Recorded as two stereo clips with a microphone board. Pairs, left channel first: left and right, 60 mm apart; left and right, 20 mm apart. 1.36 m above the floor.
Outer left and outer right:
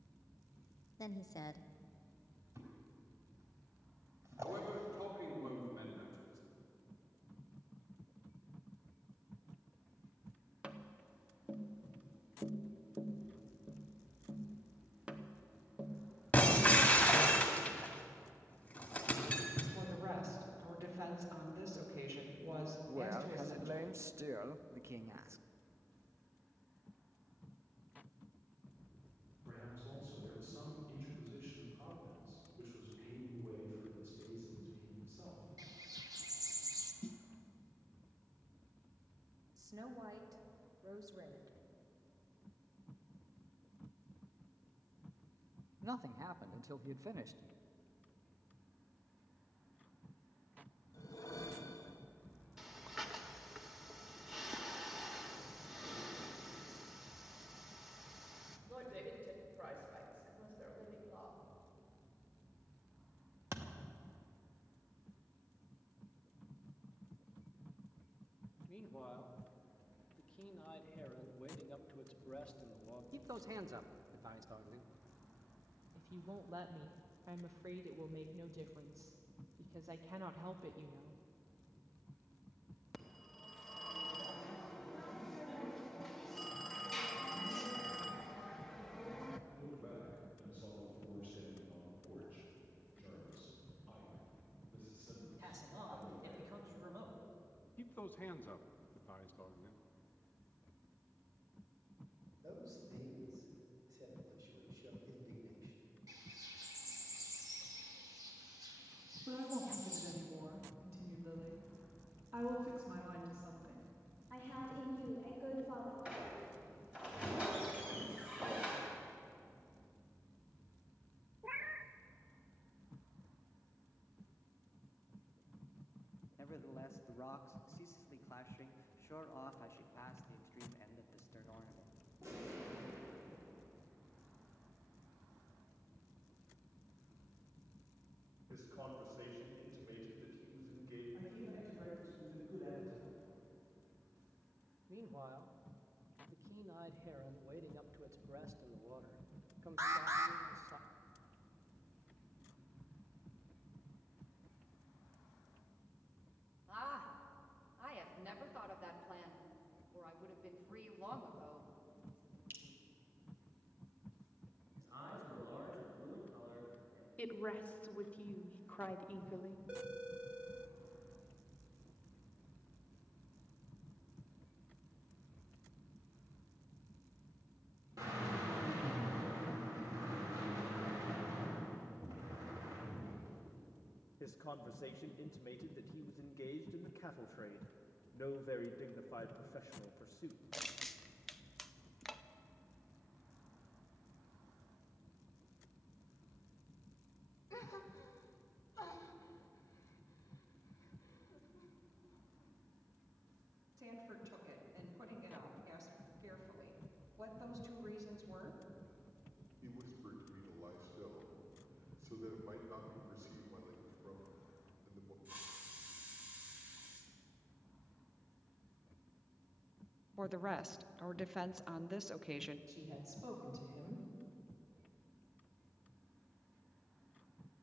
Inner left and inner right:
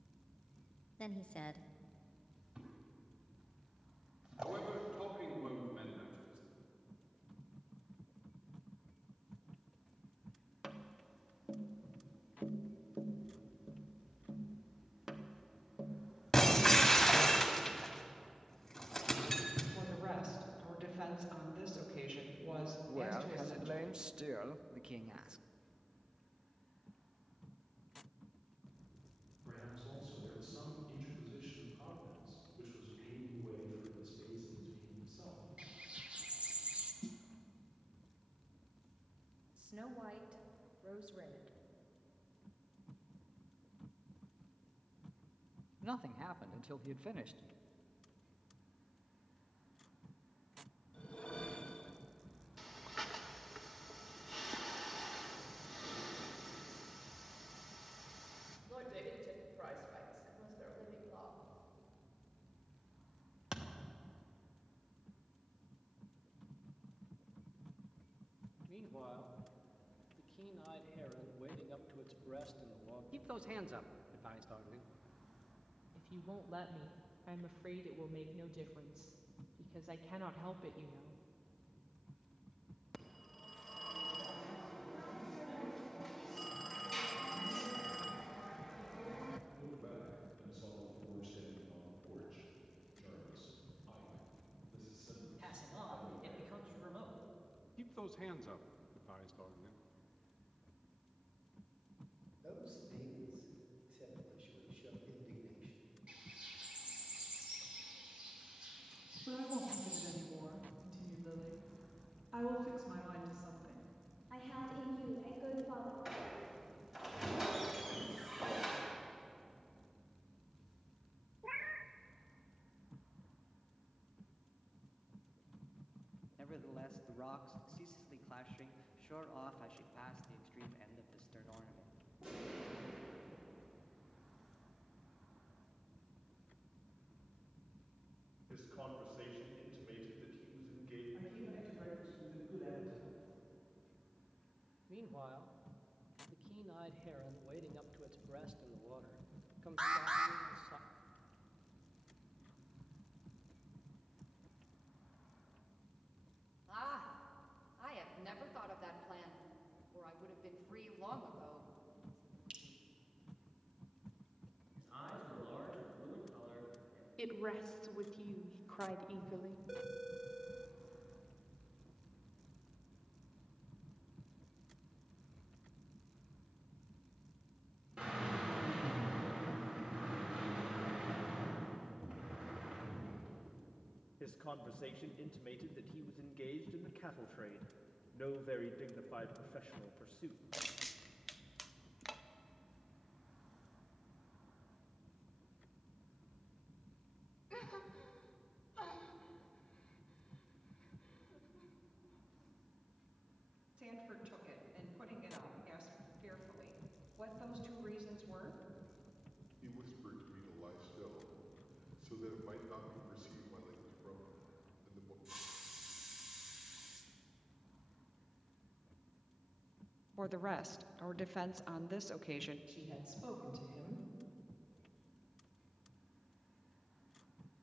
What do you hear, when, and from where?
1.0 s a woman speaking: 75° left (ahead or behind), 0.6 m
2.5 s a thud: 55° right (ahead or behind), 3.5 m
4.4 s a man speaking: 85° right, 3.5 m
10.6 s tapping: 20° right (ahead or behind), 0.9 m
16.3 s breaking glass: 20° left (ahead or behind), 2.0 m
19.7 s a woman speaking: 55° right (ahead or behind), 3.5 m
22.9 s a man speaking: 50° right (ahead or behind), 0.6 m
29.4 s a man speaking: 45° right (ahead or behind), 5 m
35.6 s a bird: 85° right, 1.0 m
37.0 s a snare drum: 20° left (ahead or behind), 0.6 m
39.6 s a woman speaking: 80° right, 1.4 m
45.8 s a man speaking: 65° right (ahead or behind), 0.5 m
50.9 s a whoosh: 65° left (ahead or behind), 0.8 m
52.6 s breathing: 5° right (ahead or behind), 1.3 m
58.7 s a woman speaking: 25° right (ahead or behind), 4.5 m
63.5 s a thud: 45° right (ahead or behind), 1.1 m
68.7 s a man speaking: 15° left (ahead or behind), 1.4 m
73.1 s a man speaking: 70° right (ahead or behind), 0.9 m
76.0 s a woman speaking: 60° right (ahead or behind), 0.6 m
82.9 s a phone ringing: 5° left (ahead or behind), 0.9 m
89.5 s a man speaking: 30° right (ahead or behind), 5 m
95.4 s a man speaking: 75° right (ahead or behind), 2.5 m
97.8 s a man speaking: 30° left (ahead or behind), 0.8 m
102.4 s a man speaking: 85° right, 4.5 m
106.1 s a bird: 75° right (ahead or behind), 2.5 m
109.3 s a woman speaking: 60° right (ahead or behind), 2 m
114.3 s a woman speaking: 30° right (ahead or behind), 3 m
116.0 s a squeak: 20° right (ahead or behind), 4 m
121.4 s a cat meowing: 25° right (ahead or behind), 0.6 m
126.4 s a man speaking: 50° left (ahead or behind), 1.1 m
132.2 s an explosion: 55° right (ahead or behind), 4 m
138.5 s a man speaking: 80° right, 5 m
141.1 s a man speaking: 60° right (ahead or behind), 5 m
144.9 s a man speaking: 55° right (ahead or behind), 0.9 m
149.8 s an alarm: 50° right (ahead or behind), 1.0 m
156.7 s a woman speaking: 25° right (ahead or behind), 1.9 m
162.5 s dripping: 40° right (ahead or behind), 1.4 m
164.8 s a man speaking: 65° right (ahead or behind), 6.5 m
167.2 s a woman speaking: 25° left (ahead or behind), 1.1 m
169.7 s a phone ringing: 20° right (ahead or behind), 0.5 m
178.0 s a drill: 80° right, 5.5 m
184.2 s a man speaking: 60° left (ahead or behind), 0.7 m
190.5 s crushing: 5° left (ahead or behind), 0.5 m
197.5 s a gasp: 70° left (ahead or behind), 1.3 m
203.8 s a woman speaking: 70° right (ahead or behind), 3 m
209.6 s a man speaking: 50° right (ahead or behind), 2 m
215.2 s a hiss: 30° right (ahead or behind), 2.0 m
220.2 s a woman speaking: 5° right (ahead or behind), 0.6 m
222.7 s a woman speaking: 70° right (ahead or behind), 3.5 m